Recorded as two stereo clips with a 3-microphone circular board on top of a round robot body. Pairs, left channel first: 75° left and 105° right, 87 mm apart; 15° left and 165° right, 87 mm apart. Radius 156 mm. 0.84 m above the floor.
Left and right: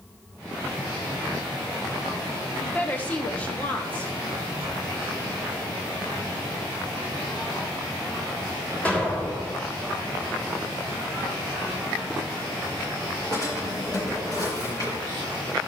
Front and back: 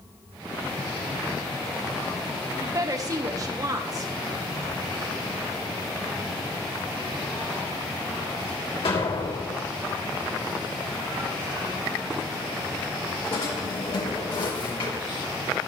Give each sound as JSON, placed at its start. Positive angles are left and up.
{"t": 2.6, "sound": "a woman speaking", "azimuth_deg": 145, "distance_m": 1.7}
{"t": 8.8, "sound": "an explosion", "azimuth_deg": 0, "distance_m": 2.5}
{"t": 13.3, "sound": "a drawer", "azimuth_deg": 30, "distance_m": 5.0}